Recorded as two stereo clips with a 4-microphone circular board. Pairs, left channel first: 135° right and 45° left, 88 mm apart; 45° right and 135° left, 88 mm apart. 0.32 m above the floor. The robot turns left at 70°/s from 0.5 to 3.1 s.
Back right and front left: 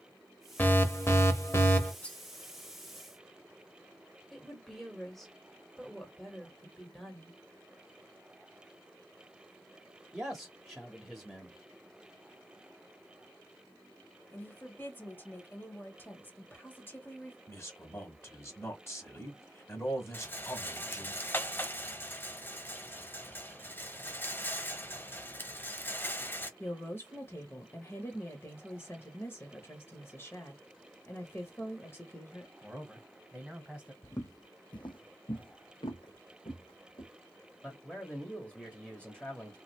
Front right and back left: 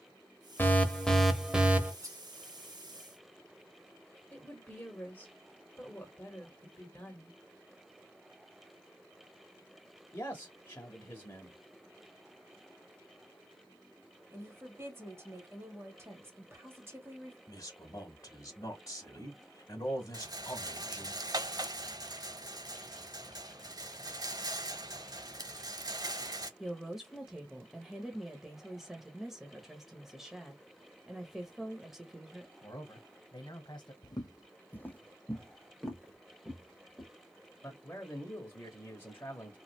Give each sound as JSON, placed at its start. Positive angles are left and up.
{"t": 0.6, "sound": "an alarm", "azimuth_deg": -85, "distance_m": 0.8}
{"t": 2.0, "sound": "cutlery clinking", "azimuth_deg": 155, "distance_m": 0.8}
{"t": 4.3, "sound": "a woman speaking", "azimuth_deg": -55, "distance_m": 1.4}
{"t": 10.1, "sound": "a man speaking", "azimuth_deg": -40, "distance_m": 0.9}
{"t": 14.3, "sound": "a woman speaking", "azimuth_deg": 175, "distance_m": 1.4}
{"t": 17.5, "sound": "a man speaking", "azimuth_deg": -85, "distance_m": 1.6}
{"t": 20.1, "sound": "a rattle", "azimuth_deg": 165, "distance_m": 0.6}
{"t": 26.6, "sound": "a woman speaking", "azimuth_deg": -145, "distance_m": 0.9}
{"t": 32.6, "sound": "a man speaking", "azimuth_deg": -40, "distance_m": 1.1}
{"t": 34.0, "sound": "footsteps", "azimuth_deg": -75, "distance_m": 0.7}
{"t": 37.6, "sound": "a man speaking", "azimuth_deg": -75, "distance_m": 1.0}